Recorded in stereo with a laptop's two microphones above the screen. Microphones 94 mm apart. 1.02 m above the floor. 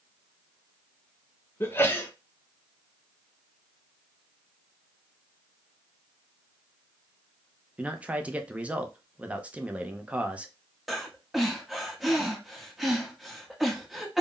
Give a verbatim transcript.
Do not try to get the result without stimulating the cause.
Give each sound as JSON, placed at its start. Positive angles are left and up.
{"t": 1.6, "sound": "a sneeze", "side_deg": 25, "distance_m": 0.7}
{"t": 7.8, "sound": "a man speaking", "side_deg": -15, "distance_m": 0.6}
{"t": 10.9, "sound": "breathing", "side_deg": 0, "distance_m": 0.8}